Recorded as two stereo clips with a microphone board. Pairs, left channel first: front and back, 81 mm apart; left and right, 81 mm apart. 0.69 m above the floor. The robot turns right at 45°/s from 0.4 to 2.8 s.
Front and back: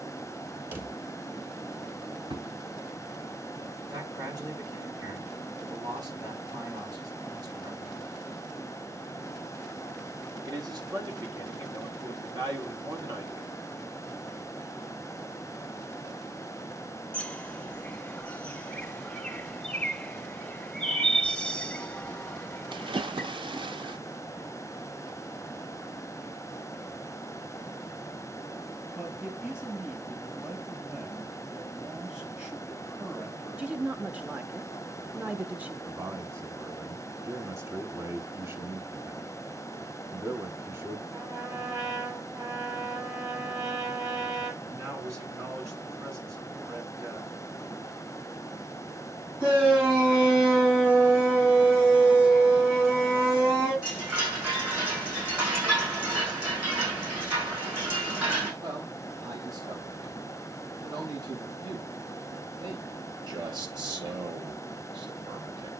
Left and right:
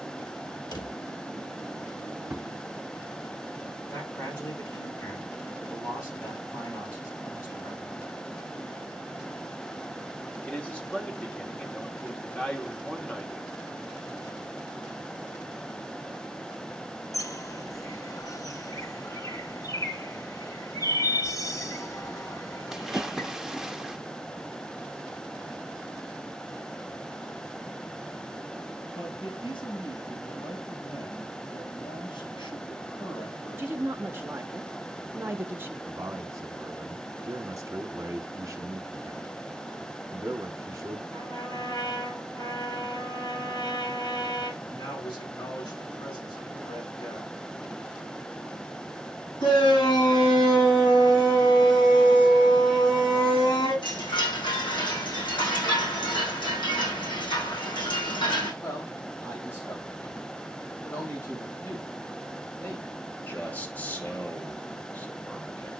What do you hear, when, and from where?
0.7 s a drawer: 115° left, 1.3 m; by 0.9 s 130° left, 1.3 m
2.3 s a thud: 175° right, 1.9 m; by 2.5 s 165° right, 1.9 m
3.8 s a man speaking: 145° left, 5 m
10.4 s a man speaking: 165° left, 2 m
17.1 s a bird: 70° left, 0.6 m
22.7 s a splash: 175° right, 0.6 m
28.9 s a man speaking: 105° left, 4.5 m
33.6 s a woman speaking: 125° right, 0.8 m
35.9 s a man speaking: 130° right, 1.5 m
41.1 s a trumpet: 140° left, 5.5 m
44.6 s a man speaking: 125° left, 7 m
49.4 s a shout: 110° left, 4 m
53.8 s a chime: 115° left, 6.5 m
58.6 s a man speaking: 150° left, 3 m
63.3 s a man speaking: 160° left, 3 m